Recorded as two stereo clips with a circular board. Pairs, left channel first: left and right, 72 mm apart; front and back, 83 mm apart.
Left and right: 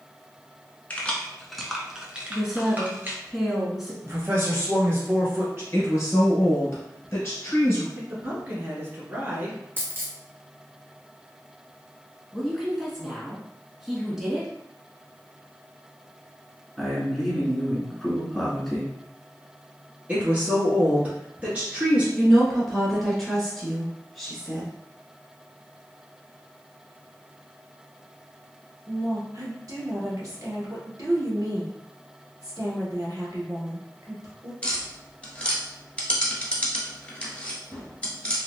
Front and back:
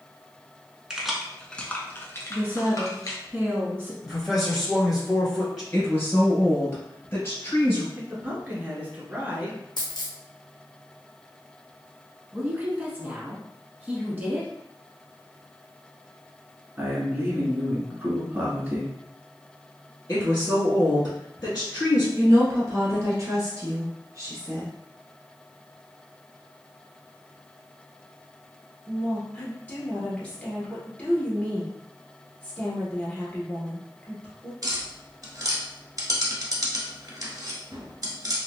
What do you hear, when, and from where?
0.9 s keys jangling: 115° left, 0.7 m; by 3.2 s 35° right, 1.3 m
2.3 s a woman speaking: 170° right, 1.1 m
4.0 s a man speaking: 90° right, 2.0 m
5.7 s a woman speaking: 40° left, 1.4 m
8.0 s a man speaking: 125° right, 1.5 m
9.8 s a dropped coin: 30° right, 1.1 m
12.3 s a woman speaking: 165° right, 1.1 m
16.8 s a man speaking: 175° left, 1.1 m
20.1 s a woman speaking: 30° right, 1.5 m
22.1 s a woman speaking: straight behind, 1.4 m
28.9 s a woman speaking: 65° right, 1.8 m
34.6 s tapping: 155° left, 1.2 m